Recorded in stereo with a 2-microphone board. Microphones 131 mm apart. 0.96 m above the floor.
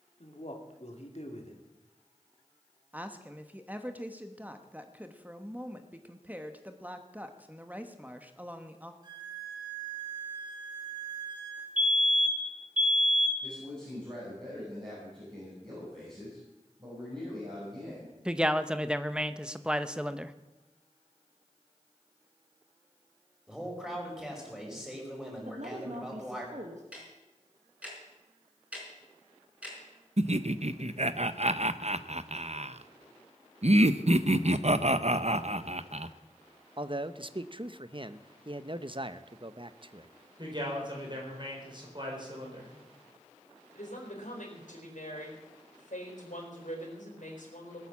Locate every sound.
0.2 s a man speaking: 55° left (ahead or behind), 2.5 m
2.9 s a woman speaking: 10° right (ahead or behind), 1.1 m
9.0 s a violin: 30° right (ahead or behind), 3.5 m
11.8 s a fire alarm: 75° right (ahead or behind), 6 m
13.4 s a man speaking: 35° right (ahead or behind), 7 m
18.2 s a man speaking: 5° right (ahead or behind), 0.7 m
23.5 s a man speaking: 5° right (ahead or behind), 5 m
25.4 s a woman speaking: 60° right (ahead or behind), 1.7 m
26.9 s ticking: 10° right (ahead or behind), 5 m
30.2 s laughter: 55° right (ahead or behind), 0.7 m
36.8 s a man speaking: 40° right (ahead or behind), 0.7 m
40.4 s a man speaking: 35° right (ahead or behind), 4.5 m
43.8 s a woman speaking: 70° left (ahead or behind), 4.5 m